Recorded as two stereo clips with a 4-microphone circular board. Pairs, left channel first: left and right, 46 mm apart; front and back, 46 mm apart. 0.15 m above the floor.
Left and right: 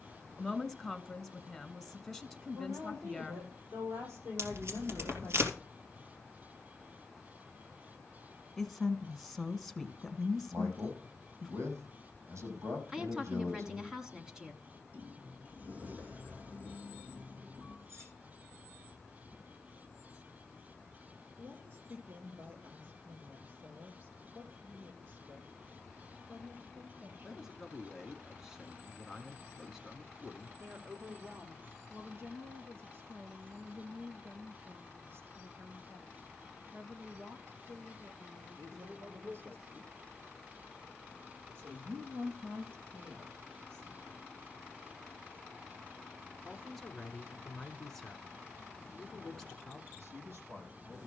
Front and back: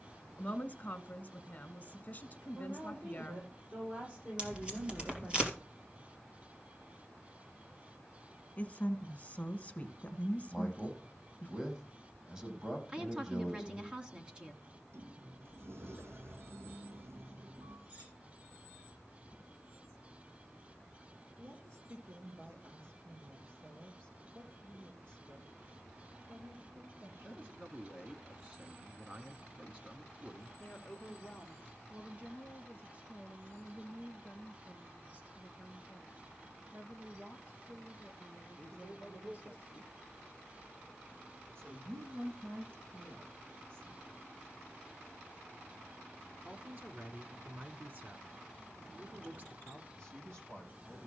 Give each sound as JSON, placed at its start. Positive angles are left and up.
{"t": 0.4, "sound": "a woman speaking", "azimuth_deg": 5, "distance_m": 1.4}
{"t": 2.5, "sound": "a woman speaking", "azimuth_deg": -115, "distance_m": 8.5}
{"t": 4.4, "sound": "tape being pulled", "azimuth_deg": -115, "distance_m": 3.0}
{"t": 8.6, "sound": "a woman speaking", "azimuth_deg": 5, "distance_m": 1.3}
{"t": 10.5, "sound": "a man speaking", "azimuth_deg": -105, "distance_m": 5.5}
{"t": 12.9, "sound": "a woman speaking", "azimuth_deg": -155, "distance_m": 1.7}
{"t": 14.6, "sound": "a sliding door", "azimuth_deg": -145, "distance_m": 2.0}
{"t": 17.9, "sound": "cutlery clinking", "azimuth_deg": -115, "distance_m": 5.0}
{"t": 21.4, "sound": "a woman speaking", "azimuth_deg": -140, "distance_m": 4.5}
{"t": 27.2, "sound": "a man speaking", "azimuth_deg": -160, "distance_m": 1.4}
{"t": 30.6, "sound": "a woman speaking", "azimuth_deg": -55, "distance_m": 1.8}
{"t": 31.9, "sound": "a woman speaking", "azimuth_deg": -120, "distance_m": 2.5}
{"t": 38.6, "sound": "a man speaking", "azimuth_deg": -140, "distance_m": 3.0}
{"t": 41.5, "sound": "a woman speaking", "azimuth_deg": -130, "distance_m": 8.0}
{"t": 46.5, "sound": "a man speaking", "azimuth_deg": 165, "distance_m": 1.4}
{"t": 49.9, "sound": "a man speaking", "azimuth_deg": -135, "distance_m": 7.0}